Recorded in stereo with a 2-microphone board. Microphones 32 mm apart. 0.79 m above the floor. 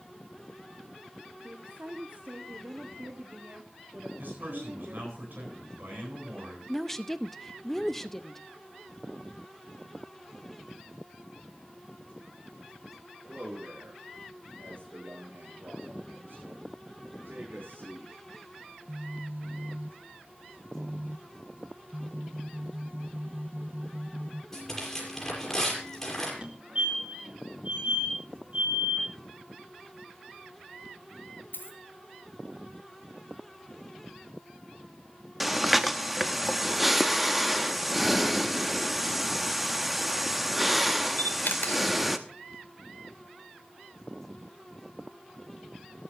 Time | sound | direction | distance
1.4 | a woman speaking | 55° right (ahead or behind) | 1.7 m
4.2 | a man speaking | 65° right (ahead or behind) | 9 m
6.7 | a woman speaking | 10° left (ahead or behind) | 0.8 m
13.2 | a man speaking | 85° right | 8.5 m
18.7 | a phone buzzing | 75° right (ahead or behind) | 1.6 m
24.5 | tearing paper | 10° left (ahead or behind) | 6 m
26.4 | a fire alarm | 35° right (ahead or behind) | 2 m
31.5 | a dropped coin | 80° left | 3 m
35.4 | breathing | 5° right (ahead or behind) | 0.9 m
41.2 | a camera shutter | 70° left (ahead or behind) | 2.5 m